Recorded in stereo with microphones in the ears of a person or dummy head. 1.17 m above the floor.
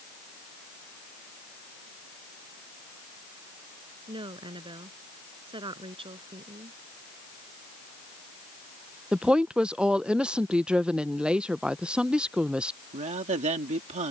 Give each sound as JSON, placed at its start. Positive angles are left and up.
{"t": 4.1, "sound": "a woman speaking", "side_deg": -20}
{"t": 9.1, "sound": "a woman speaking", "side_deg": -5}
{"t": 12.9, "sound": "a woman speaking", "side_deg": -45}